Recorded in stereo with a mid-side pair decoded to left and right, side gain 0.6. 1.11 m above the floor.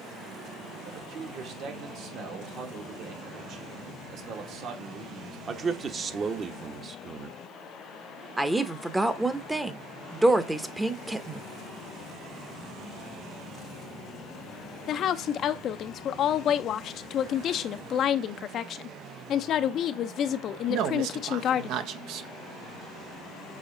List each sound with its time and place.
0.9 s a man speaking: 65° right, 2 m
5.5 s a man speaking: 35° right, 1.1 m
8.4 s a woman speaking: 10° right, 0.9 m
14.9 s a woman speaking: 50° left, 0.7 m
20.7 s a man speaking: 65° right, 0.9 m